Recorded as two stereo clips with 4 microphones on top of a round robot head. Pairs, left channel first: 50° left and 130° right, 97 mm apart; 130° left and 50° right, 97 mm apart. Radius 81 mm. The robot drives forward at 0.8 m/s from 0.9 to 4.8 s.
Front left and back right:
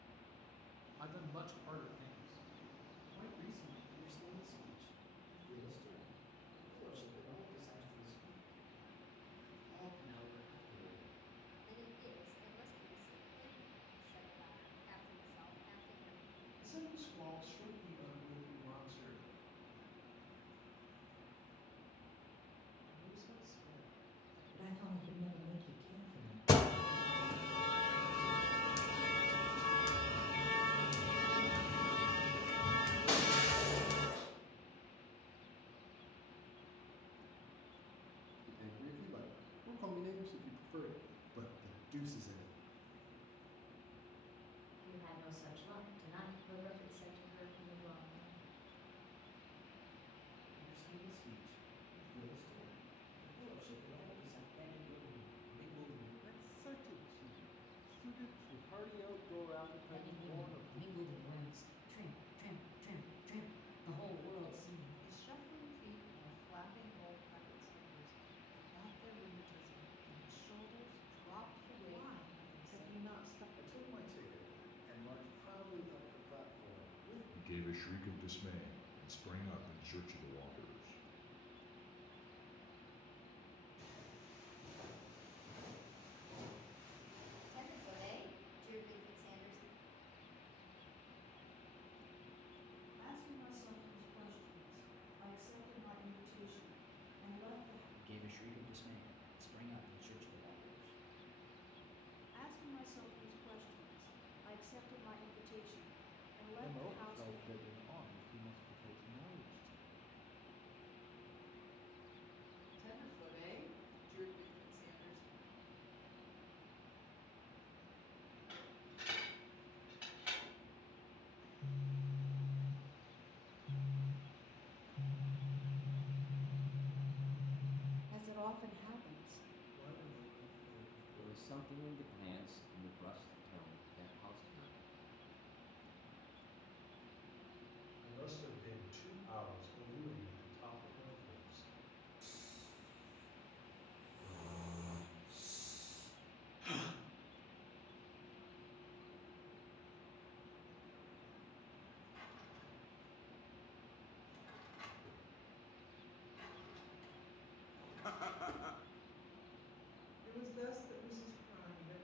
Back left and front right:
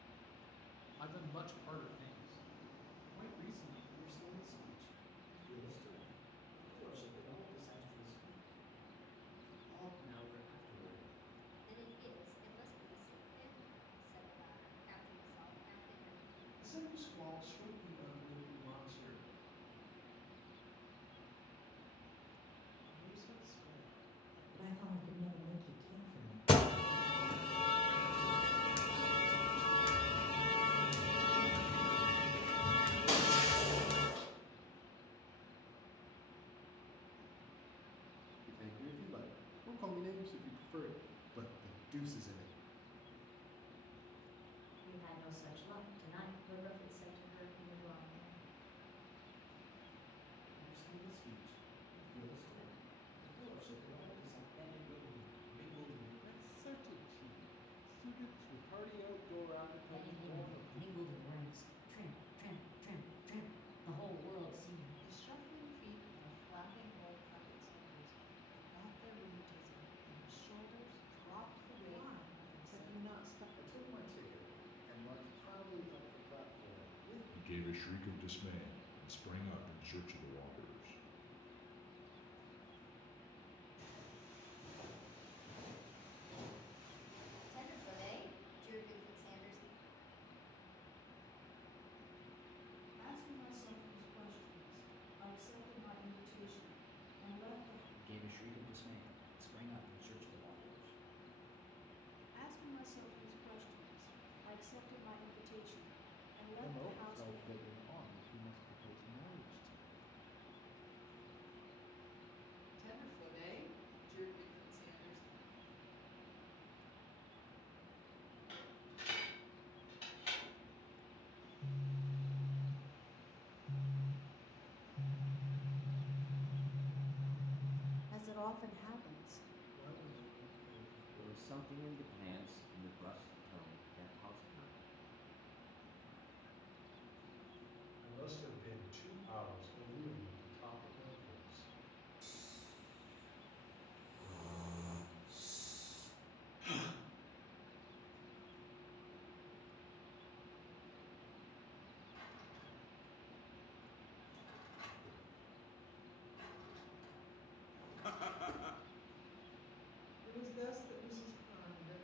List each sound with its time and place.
1.0 s a man speaking: 175° left, 0.6 m; by 3.9 s straight behind, 3 m
3.9 s a man speaking: 140° left, 3.5 m; by 9.9 s 145° left, 4 m
10.0 s a man speaking: 140° right, 1.7 m
11.6 s a woman speaking: 110° left, 1.5 m
16.6 s a man speaking: 160° left, 2.5 m
22.9 s a woman speaking: 175° left, 3 m
24.5 s a man speaking: 105° right, 1.2 m
26.5 s an alarm: 100° left, 1.3 m
33.1 s breaking glass: 130° left, 3 m
38.5 s a man speaking: 130° right, 0.9 m
44.9 s a woman speaking: 150° left, 3.5 m
50.6 s a man speaking: 125° left, 2.5 m
54.5 s a man speaking: 140° right, 1.6 m
56.2 s a man speaking: 120° left, 0.7 m
59.9 s a man speaking: 85° left, 1.6 m
65.0 s a woman speaking: 115° left, 1.3 m
71.9 s a woman speaking: 90° right, 0.7 m
73.6 s a man speaking: 145° left, 4 m
77.3 s a man speaking: 105° left, 0.8 m
83.8 s footsteps: 145° left, 3 m; by 88.1 s 165° right, 3.5 m
87.5 s a woman speaking: 170° right, 3.5 m
93.0 s a woman speaking: 155° right, 2.5 m
98.0 s a man speaking: 120° right, 0.9 m
102.3 s a woman speaking: 125° left, 1.0 m
106.6 s a man speaking: 160° left, 0.5 m
112.8 s a woman speaking: 120° left, 2.0 m
118.5 s a dropped coin: 155° left, 2.5 m
121.4 s a phone buzzing: 70° left, 0.9 m
128.1 s a woman speaking: 170° right, 0.6 m
129.8 s a man speaking: 110° left, 1.6 m
131.2 s a man speaking: 15° left, 0.6 m
138.0 s a man speaking: 105° left, 3 m
142.2 s snoring: 130° right, 1.6 m
146.6 s a gasp: 130° left, 0.8 m
152.2 s a drawer: 135° left, 0.8 m
158.0 s laughter: 110° left, 0.6 m
160.2 s a woman speaking: 120° left, 3 m